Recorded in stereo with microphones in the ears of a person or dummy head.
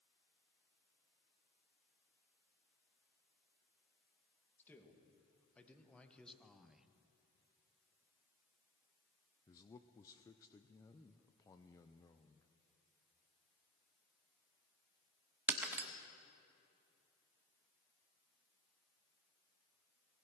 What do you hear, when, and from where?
4.6 s a man speaking: 10° left (ahead or behind), 2.5 m; by 6.9 s 5° right (ahead or behind), 1.0 m
9.5 s a man speaking: 20° left (ahead or behind), 0.7 m
15.5 s breaking glass: 10° right (ahead or behind), 1.4 m